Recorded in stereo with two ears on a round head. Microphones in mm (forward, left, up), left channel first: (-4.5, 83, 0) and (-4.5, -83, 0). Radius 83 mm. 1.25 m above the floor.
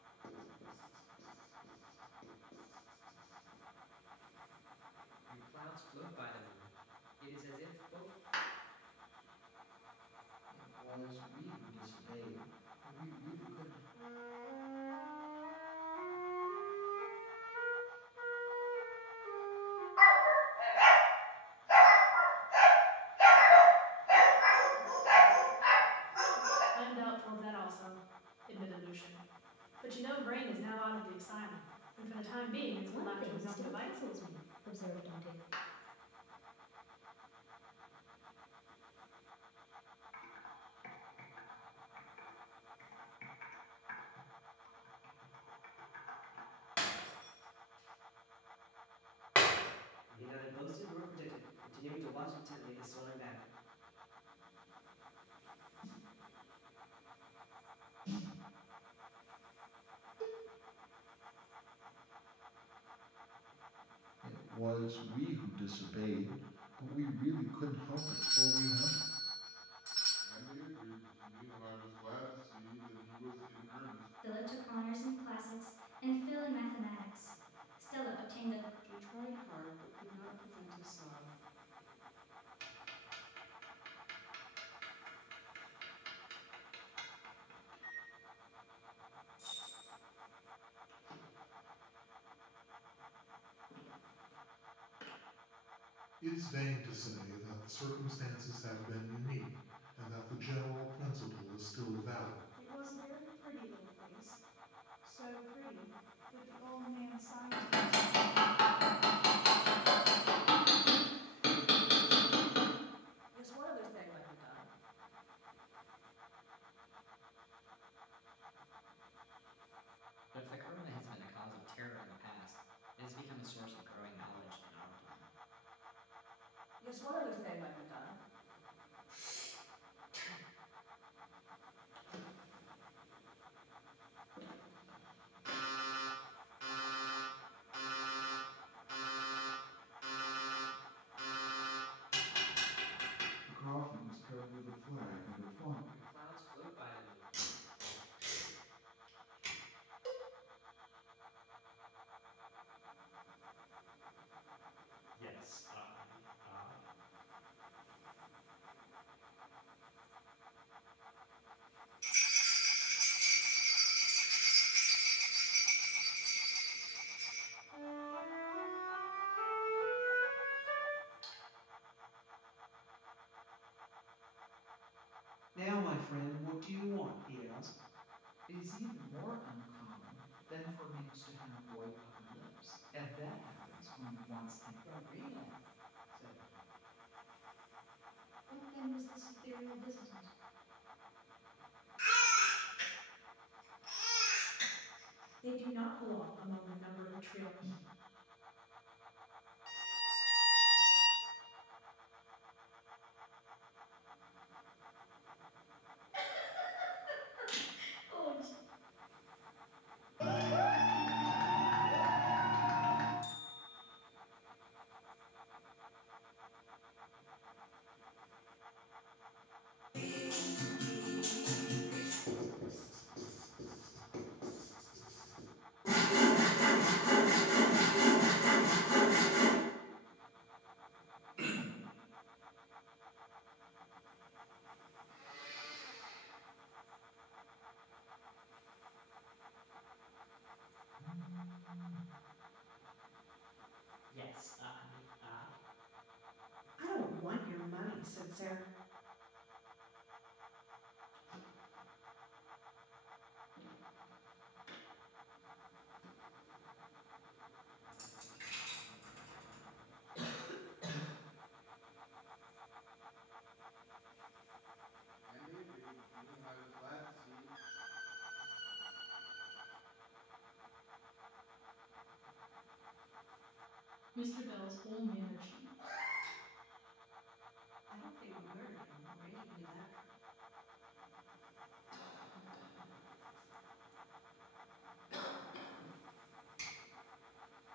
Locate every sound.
0.2 s writing: 35° left (ahead or behind), 0.7 m
5.3 s a man speaking: 45° left (ahead or behind), 0.8 m
8.3 s a clap: 5° right (ahead or behind), 1.2 m
10.5 s a man speaking: 30° left (ahead or behind), 1.1 m
13.9 s a flute: 10° left (ahead or behind), 1.2 m
20.0 s a dog barking: 15° left (ahead or behind), 1.0 m
26.8 s a woman speaking: 5° left (ahead or behind), 0.9 m
32.9 s a woman speaking: 60° left (ahead or behind), 0.6 m
35.5 s a clap: 45° left (ahead or behind), 0.8 m
40.1 s typing on a keyboard: 45° left (ahead or behind), 0.5 m
46.8 s breaking glass: 5° left (ahead or behind), 0.8 m
50.1 s a man speaking: 20° left (ahead or behind), 1.0 m
55.8 s a snare drum: 15° left (ahead or behind), 0.6 m
58.0 s a snare drum: 20° right (ahead or behind), 1.6 m
60.2 s a cowbell: 20° right (ahead or behind), 0.7 m
64.2 s a man speaking: 55° right (ahead or behind), 0.6 m
68.0 s a doorbell: 15° right (ahead or behind), 0.5 m
70.2 s a man speaking: 5° left (ahead or behind), 1.8 m
74.2 s a woman speaking: 60° left (ahead or behind), 1.2 m
78.8 s a woman speaking: centre (ahead or behind), 0.7 m
82.6 s ticking: 55° right (ahead or behind), 0.6 m
87.7 s a microwave: 35° left (ahead or behind), 0.8 m
89.4 s keys jangling: 35° left (ahead or behind), 1.1 m
90.9 s a drawer: 15° left (ahead or behind), 0.5 m
96.2 s a man speaking: 5° left (ahead or behind), 0.7 m
102.6 s a woman speaking: 20° left (ahead or behind), 0.8 m
107.5 s hammering: 55° left (ahead or behind), 0.8 m
113.3 s a woman speaking: 55° right (ahead or behind), 0.6 m
120.3 s a man speaking: 70° left (ahead or behind), 0.6 m
126.8 s a woman speaking: 5° right (ahead or behind), 1.5 m
129.1 s breathing: 10° left (ahead or behind), 1.3 m
131.9 s a drawer: 15° right (ahead or behind), 0.5 m
135.4 s an alarm clock: 40° right (ahead or behind), 1.2 m
142.1 s ticking: 15° left (ahead or behind), 1.2 m
143.5 s a woman speaking: 65° left (ahead or behind), 1.3 m
145.9 s a man speaking: 20° right (ahead or behind), 1.6 m
147.3 s tape being pulled: 35° right (ahead or behind), 0.9 m
150.1 s a cowbell: centre (ahead or behind), 0.6 m
155.2 s a man speaking: 60° left (ahead or behind), 1.0 m
162.0 s a rattle: 20° right (ahead or behind), 1.7 m
167.7 s a flute: 15° left (ahead or behind), 1.6 m
171.2 s a splash: 15° right (ahead or behind), 1.0 m
175.6 s a woman speaking: 45° left (ahead or behind), 1.0 m
178.5 s a woman speaking: 5° left (ahead or behind), 0.6 m
184.8 s a man speaking: 25° right (ahead or behind), 1.2 m
188.5 s a woman speaking: 10° right (ahead or behind), 1.8 m
192.0 s a baby crying: 70° left (ahead or behind), 1.1 m
195.4 s a woman speaking: 50° left (ahead or behind), 0.9 m
197.6 s a snare drum: centre (ahead or behind), 1.4 m
199.7 s a violin: 45° left (ahead or behind), 0.7 m
206.1 s a giggle: 20° left (ahead or behind), 1.5 m
207.5 s a camera shutter: 5° left (ahead or behind), 0.9 m
210.2 s a clap: 5° left (ahead or behind), 0.6 m
213.2 s a bell: 15° left (ahead or behind), 0.5 m
219.9 s a guitar: 30° left (ahead or behind), 0.8 m
222.3 s writing: 5° left (ahead or behind), 1.6 m
225.8 s sawing: 15° left (ahead or behind), 0.7 m
231.4 s throat clearing: 55° right (ahead or behind), 0.6 m
235.1 s a blender: 5° right (ahead or behind), 1.1 m
240.9 s a phone buzzing: 30° left (ahead or behind), 1.0 m
244.1 s a man speaking: 40° right (ahead or behind), 1.3 m
246.8 s a woman speaking: 25° right (ahead or behind), 0.9 m
251.1 s a drawer: 15° left (ahead or behind), 1.6 m
257.8 s a dropped coin: 15° right (ahead or behind), 1.6 m
260.1 s a cough: 10° left (ahead or behind), 1.3 m
265.2 s a man speaking: 10° right (ahead or behind), 1.7 m
267.5 s a squeak: 40° right (ahead or behind), 1.8 m
274.1 s a woman speaking: 45° right (ahead or behind), 1.5 m
275.8 s a cat meowing: 20° left (ahead or behind), 1.5 m
277.9 s a woman speaking: 15° right (ahead or behind), 1.4 m
281.9 s a cough: 85° left, 0.7 m
286.6 s a finger snap: 20° right (ahead or behind), 1.8 m